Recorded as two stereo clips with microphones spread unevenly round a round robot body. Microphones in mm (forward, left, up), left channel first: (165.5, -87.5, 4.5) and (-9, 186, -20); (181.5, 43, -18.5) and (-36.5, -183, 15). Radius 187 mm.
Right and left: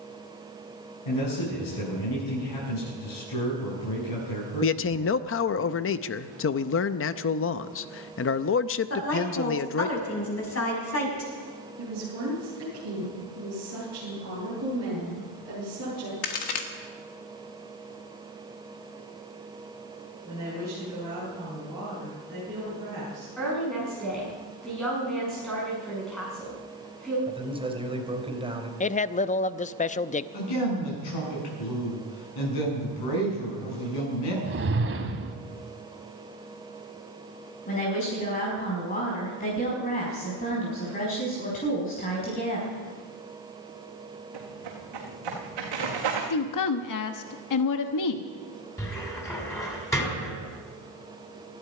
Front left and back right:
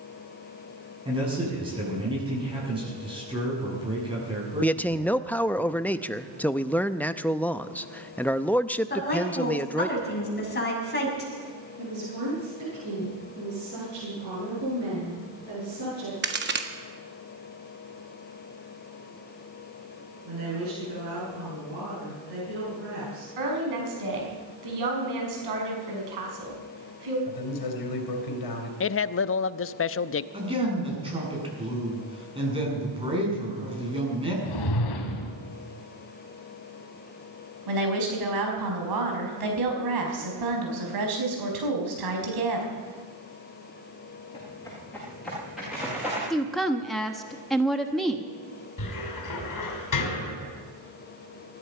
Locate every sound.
1.1 s a man speaking: 60° right, 7.5 m
4.6 s a man speaking: 30° right, 0.6 m
8.9 s a woman speaking: 10° right, 7 m
11.8 s a woman speaking: 175° left, 10 m
16.2 s a crack: 80° right, 1.6 m
20.2 s a woman speaking: 155° right, 9.5 m
23.4 s a woman speaking: 145° right, 5.5 m
27.3 s a man speaking: 50° left, 3 m
28.8 s a man speaking: 10° left, 0.6 m
30.3 s a woman speaking: 60° right, 7.5 m
34.5 s a whoosh: 70° left, 1.6 m
37.7 s a woman speaking: 130° right, 5 m
44.3 s footsteps: 125° left, 3.5 m; by 46.2 s 140° left, 5.5 m
46.3 s a woman speaking: 40° right, 1.0 m
48.8 s a cupboard door: 25° left, 4.5 m